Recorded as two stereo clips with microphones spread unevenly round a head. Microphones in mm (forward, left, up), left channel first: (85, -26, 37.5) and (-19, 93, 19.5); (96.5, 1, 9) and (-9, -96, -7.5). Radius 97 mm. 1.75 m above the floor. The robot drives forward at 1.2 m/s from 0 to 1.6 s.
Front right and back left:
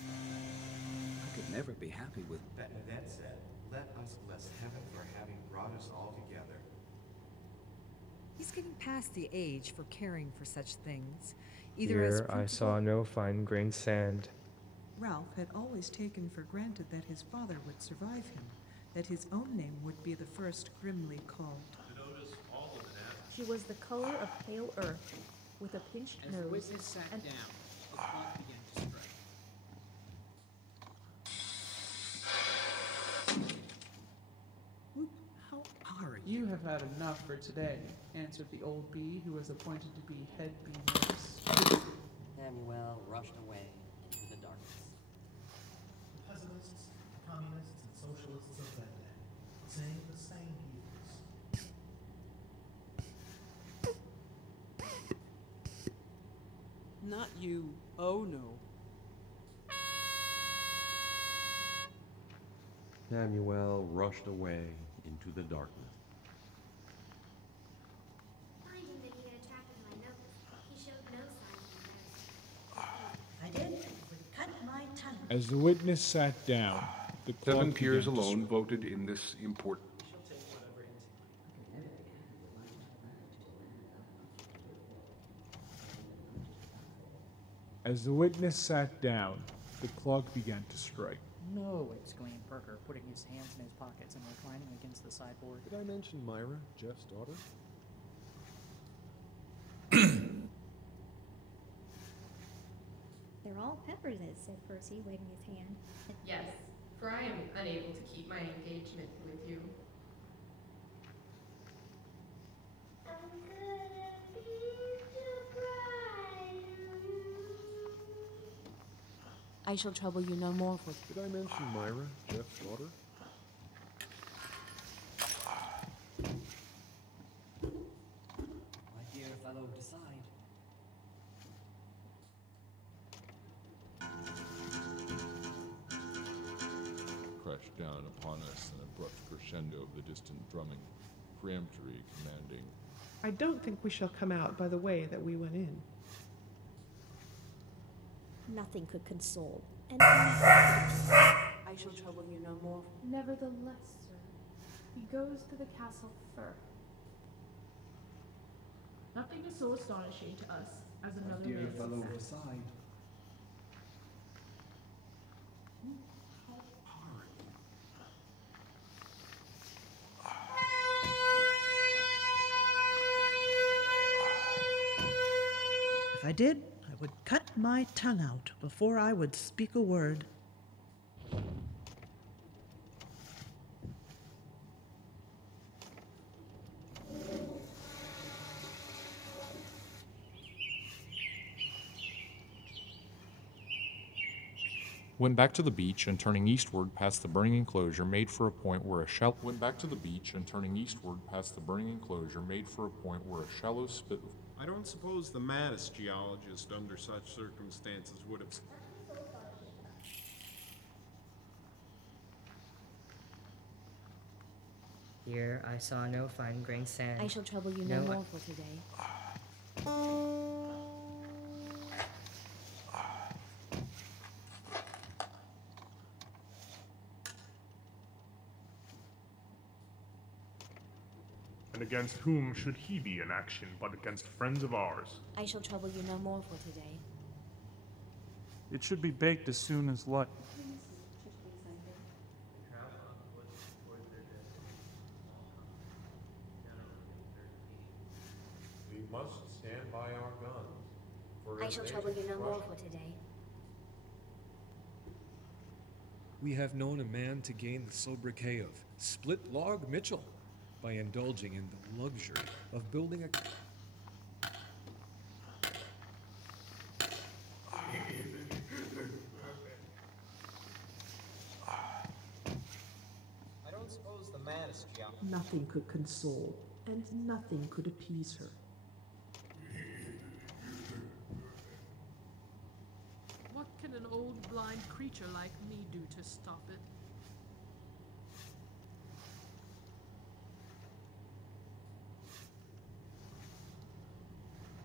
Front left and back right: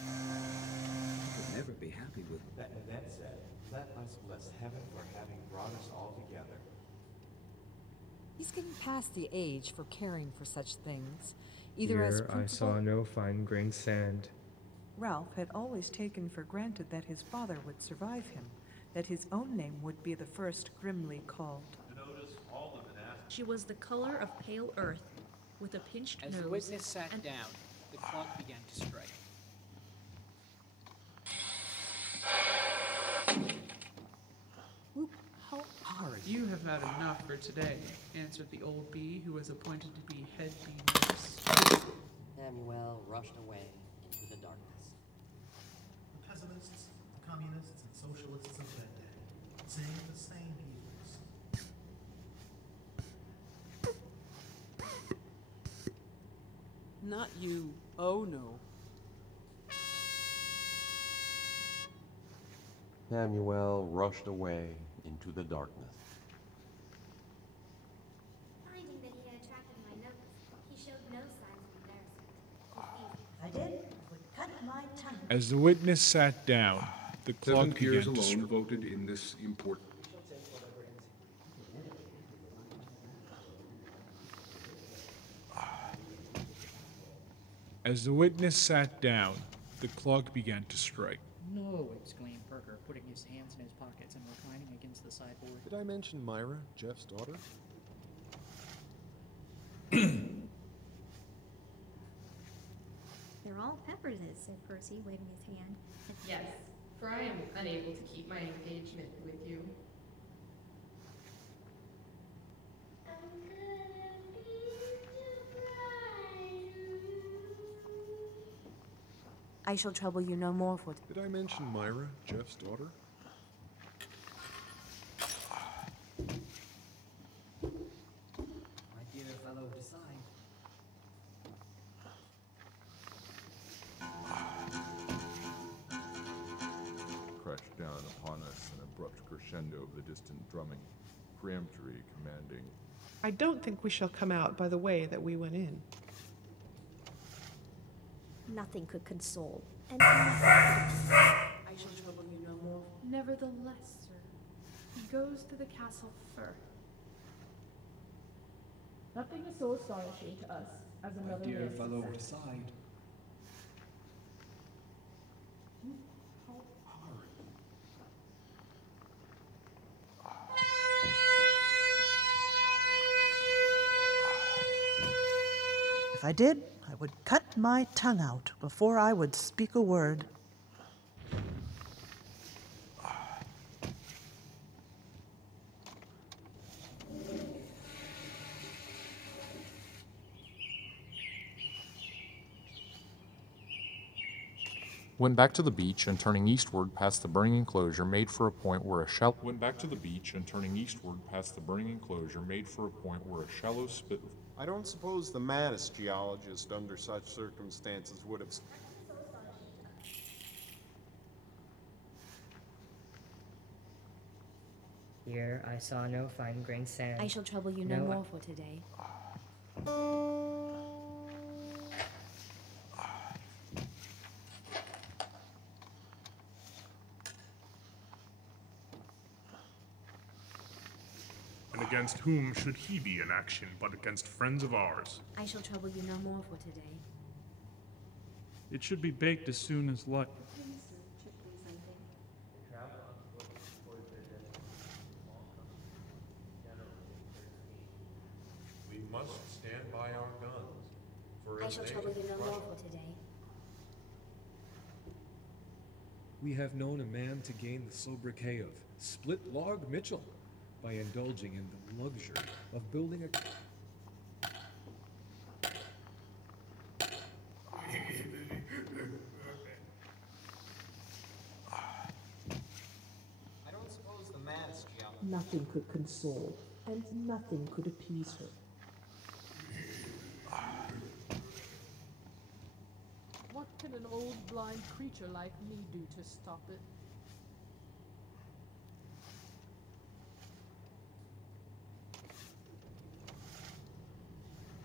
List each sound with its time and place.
1.2 s a man speaking: 30° left, 2 m; by 2.5 s 40° left, 1.8 m
2.6 s a man speaking: 115° left, 6 m
8.4 s a woman speaking: 15° right, 0.8 m
11.8 s a man speaking: 40° left, 0.6 m
15.0 s a woman speaking: 35° right, 2 m
21.9 s a man speaking: 120° left, 9.5 m
23.3 s a woman speaking: 150° right, 1.1 m
26.2 s a man speaking: 45° right, 2.5 m
31.3 s a pop: 55° right, 2 m
35.0 s a man speaking: 75° right, 1.3 m
36.2 s a woman speaking: 155° right, 2 m
40.9 s chewing: 35° right, 1.1 m
42.4 s a man speaking: 5° left, 4.5 m
44.1 s a bell: 35° left, 5.5 m
46.1 s a man speaking: 155° right, 8.5 m
51.5 s a pop: straight behind, 0.5 m
57.0 s a woman speaking: 5° right, 0.7 m
59.7 s a trumpet: 45° left, 0.6 m
63.1 s a man speaking: 20° right, 1.0 m
68.7 s a woman speaking: 175° left, 5.5 m
73.3 s a woman speaking: 115° left, 10 m
75.3 s a man speaking: 110° right, 0.6 m
77.5 s a man speaking: 50° left, 2.5 m
79.9 s a man speaking: 145° left, 8 m
81.4 s a man speaking: 105° left, 9.5 m
87.8 s a man speaking: 120° right, 0.7 m
91.4 s a man speaking: 25° left, 2 m
95.7 s a man speaking: 90° right, 0.7 m
99.9 s throat clearing: 100° left, 0.6 m
103.4 s a woman speaking: 170° right, 1.2 m
106.2 s a woman speaking: 175° left, 9 m
113.0 s singing: 30° left, 6.5 m
119.6 s a woman speaking: 10° right, 0.7 m
121.1 s a man speaking: 130° right, 0.9 m
124.0 s crushing: 100° left, 4.5 m
126.2 s a whoosh: 155° left, 5.5 m
128.9 s a man speaking: 80° left, 5 m
134.0 s a guitar: 135° left, 7.5 m
137.4 s a man speaking: 95° left, 0.8 m
143.2 s a woman speaking: 100° right, 1.2 m
148.5 s a woman speaking: 115° left, 0.6 m
150.0 s a dog barking: 60° left, 4.5 m
151.7 s a woman speaking: 60° left, 6.5 m
153.0 s a woman speaking: 155° right, 3 m
159.2 s a woman speaking: 140° left, 2.5 m
161.2 s a man speaking: 120° right, 4 m
165.8 s a man speaking: 150° left, 4.5 m
170.5 s a siren: 130° right, 7 m; by 176.0 s 140° right, 14 m
176.1 s a woman speaking: 65° right, 0.7 m
181.2 s a whoosh: 160° right, 0.8 m
186.9 s a toilet flushing: 20° left, 2.5 m
190.1 s a bird: 85° left, 8.5 m
195.2 s a man speaking: 10° right, 0.6 m
199.4 s a man speaking: 10° left, 1.9 m
204.6 s a man speaking: 70° right, 1.6 m
208.7 s a woman speaking: 150° right, 7.5 m
210.0 s keys jangling: 170° right, 8.5 m
215.3 s a man speaking: 170° left, 1.2 m
217.2 s a woman speaking: 175° right, 0.8 m
219.9 s a guitar: 60° left, 7.5 m
221.9 s tearing paper: 25° left, 3 m
227.2 s tapping: 170° left, 4 m
231.7 s a man speaking: 135° right, 1.4 m
235.3 s a woman speaking: 75° left, 1.4 m
238.7 s a man speaking: 55° left, 0.8 m
240.3 s a woman speaking: 170° right, 4 m
242.5 s a man speaking: 140° left, 7.5 m
248.8 s a man speaking: 150° right, 6.5 m
251.6 s a woman speaking: 50° left, 5.5 m
255.1 s a whoosh: 165° left, 4.5 m
256.4 s a man speaking: 90° left, 1.0 m
262.4 s a clunk: 165° left, 6.5 m
267.7 s laughter: 135° right, 6.5 m
273.6 s a man speaking: 65° left, 8 m
275.2 s a woman speaking: 155° left, 1.5 m
279.5 s laughter: 170° right, 9 m
283.5 s a woman speaking: 150° left, 1.0 m